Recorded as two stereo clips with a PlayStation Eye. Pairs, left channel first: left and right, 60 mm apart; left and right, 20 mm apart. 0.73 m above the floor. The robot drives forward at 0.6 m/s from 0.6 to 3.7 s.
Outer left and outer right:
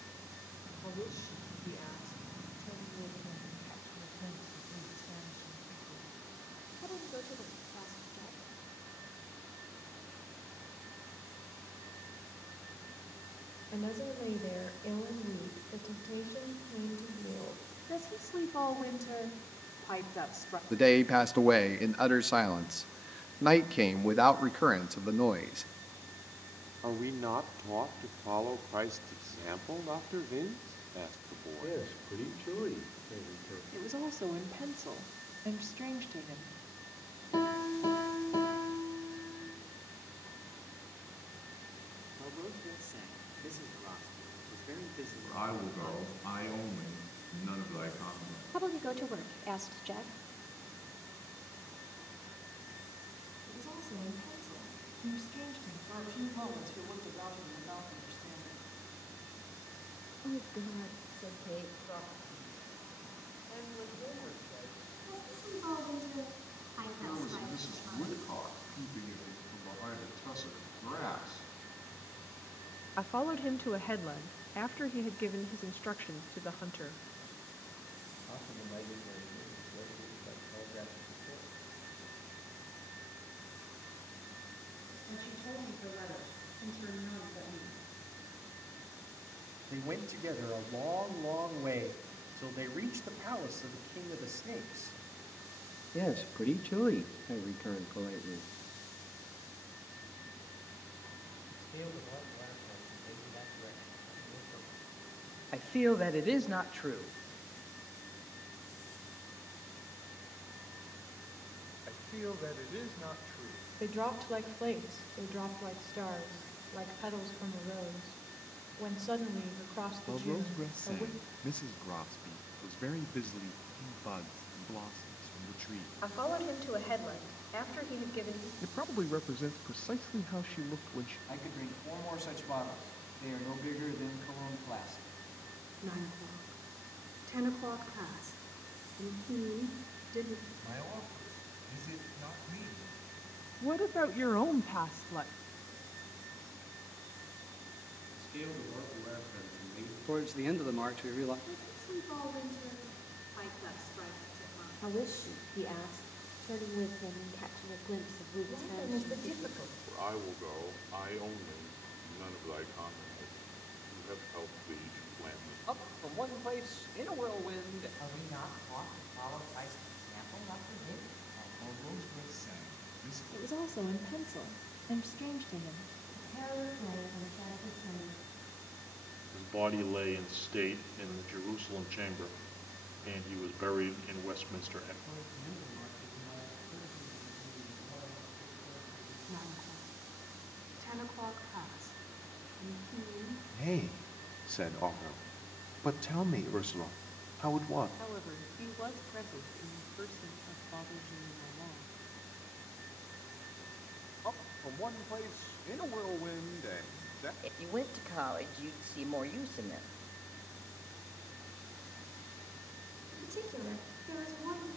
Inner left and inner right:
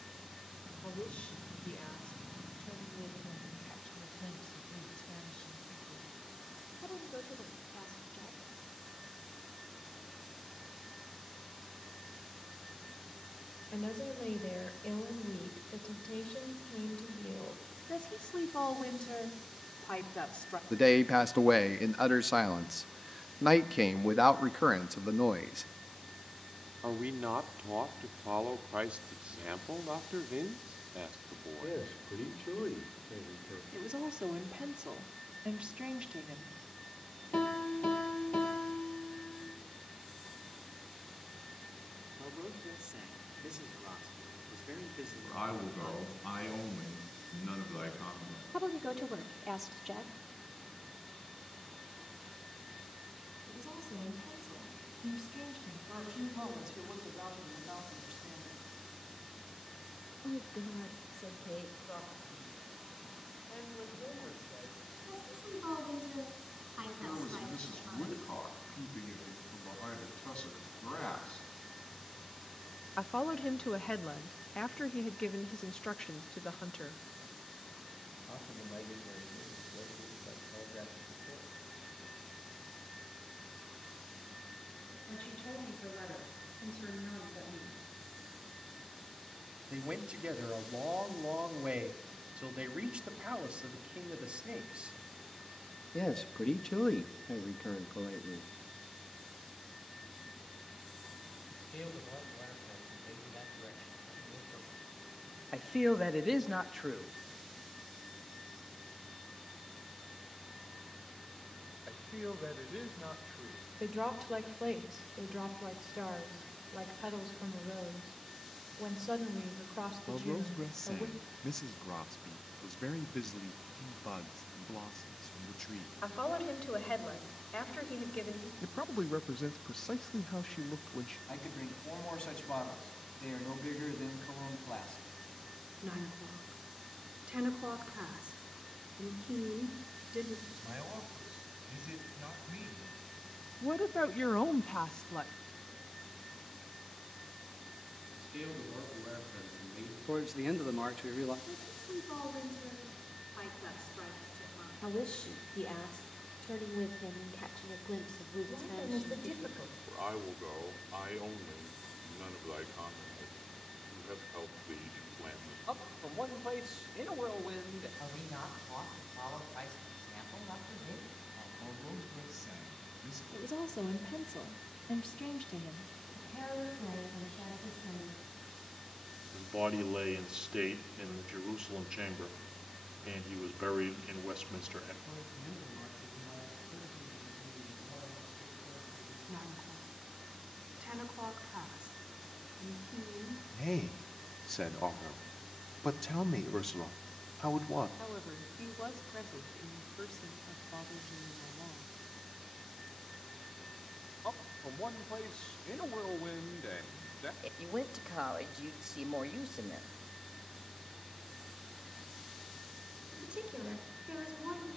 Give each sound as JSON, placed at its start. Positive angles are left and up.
{"t": 0.8, "sound": "a woman speaking", "side_deg": 80, "distance_m": 2.0}
{"t": 6.8, "sound": "a woman speaking", "side_deg": 65, "distance_m": 1.7}
{"t": 13.7, "sound": "a woman speaking", "side_deg": 55, "distance_m": 3.0}
{"t": 17.9, "sound": "a woman speaking", "side_deg": 60, "distance_m": 2.0}
{"t": 20.7, "sound": "a man speaking", "side_deg": -5, "distance_m": 0.6}
{"t": 26.8, "sound": "a man speaking", "side_deg": -55, "distance_m": 0.9}
{"t": 31.6, "sound": "a man speaking", "side_deg": 40, "distance_m": 2.0}
{"t": 33.7, "sound": "a woman speaking", "side_deg": -45, "distance_m": 1.2}
{"t": 37.3, "sound": "a piano", "side_deg": 85, "distance_m": 4.5}
{"t": 42.2, "sound": "a man speaking", "side_deg": -35, "distance_m": 1.9}
{"t": 45.2, "sound": "a man speaking", "side_deg": 40, "distance_m": 5.5}
{"t": 48.5, "sound": "a woman speaking", "side_deg": 0, "distance_m": 1.5}
{"t": 53.5, "sound": "a woman speaking", "side_deg": 0, "distance_m": 7.0}
{"t": 55.9, "sound": "a woman speaking", "side_deg": -20, "distance_m": 6.0}
{"t": 60.2, "sound": "a woman speaking", "side_deg": 25, "distance_m": 1.1}
{"t": 61.9, "sound": "a man speaking", "side_deg": 50, "distance_m": 4.0}
{"t": 65.1, "sound": "a woman speaking", "side_deg": -40, "distance_m": 7.0}
{"t": 67.0, "sound": "a man speaking", "side_deg": 75, "distance_m": 5.0}
{"t": 73.0, "sound": "a woman speaking", "side_deg": 35, "distance_m": 0.6}
{"t": 78.3, "sound": "a man speaking", "side_deg": 80, "distance_m": 3.0}
{"t": 85.1, "sound": "a woman speaking", "side_deg": 70, "distance_m": 10.0}
{"t": 89.7, "sound": "a man speaking", "side_deg": -50, "distance_m": 1.6}
{"t": 95.9, "sound": "a man speaking", "side_deg": 25, "distance_m": 1.1}
{"t": 101.5, "sound": "a man speaking", "side_deg": 65, "distance_m": 4.5}
{"t": 105.5, "sound": "a man speaking", "side_deg": 0, "distance_m": 1.1}
{"t": 111.9, "sound": "a man speaking", "side_deg": 5, "distance_m": 2.5}
{"t": 113.8, "sound": "a woman speaking", "side_deg": -5, "distance_m": 3.0}
{"t": 120.1, "sound": "a man speaking", "side_deg": 20, "distance_m": 0.6}
{"t": 126.0, "sound": "a woman speaking", "side_deg": 60, "distance_m": 3.5}
{"t": 128.6, "sound": "a man speaking", "side_deg": 20, "distance_m": 0.5}
{"t": 131.3, "sound": "a man speaking", "side_deg": 60, "distance_m": 4.0}
{"t": 135.8, "sound": "a woman speaking", "side_deg": -60, "distance_m": 2.0}
{"t": 140.5, "sound": "a man speaking", "side_deg": -45, "distance_m": 3.5}
{"t": 143.6, "sound": "a woman speaking", "side_deg": 40, "distance_m": 0.6}
{"t": 148.1, "sound": "a man speaking", "side_deg": -10, "distance_m": 8.5}
{"t": 150.1, "sound": "a man speaking", "side_deg": -5, "distance_m": 0.9}
{"t": 151.5, "sound": "a woman speaking", "side_deg": 60, "distance_m": 9.0}
{"t": 154.8, "sound": "a woman speaking", "side_deg": 60, "distance_m": 1.6}
{"t": 158.5, "sound": "a woman speaking", "side_deg": 0, "distance_m": 3.0}
{"t": 159.9, "sound": "a man speaking", "side_deg": -35, "distance_m": 1.9}
{"t": 165.7, "sound": "a man speaking", "side_deg": -5, "distance_m": 2.5}
{"t": 168.0, "sound": "a man speaking", "side_deg": 65, "distance_m": 5.5}
{"t": 171.6, "sound": "a man speaking", "side_deg": 5, "distance_m": 4.5}
{"t": 173.3, "sound": "a woman speaking", "side_deg": 60, "distance_m": 1.3}
{"t": 176.2, "sound": "a woman speaking", "side_deg": 70, "distance_m": 5.5}
{"t": 179.3, "sound": "a man speaking", "side_deg": -25, "distance_m": 1.8}
{"t": 185.0, "sound": "a man speaking", "side_deg": 30, "distance_m": 4.5}
{"t": 189.3, "sound": "a woman speaking", "side_deg": -55, "distance_m": 2.0}
{"t": 193.5, "sound": "a man speaking", "side_deg": 20, "distance_m": 1.3}
{"t": 198.0, "sound": "a woman speaking", "side_deg": 25, "distance_m": 1.5}
{"t": 204.2, "sound": "a man speaking", "side_deg": 40, "distance_m": 1.0}
{"t": 207.4, "sound": "a woman speaking", "side_deg": -20, "distance_m": 1.0}
{"t": 213.1, "sound": "a woman speaking", "side_deg": -50, "distance_m": 3.0}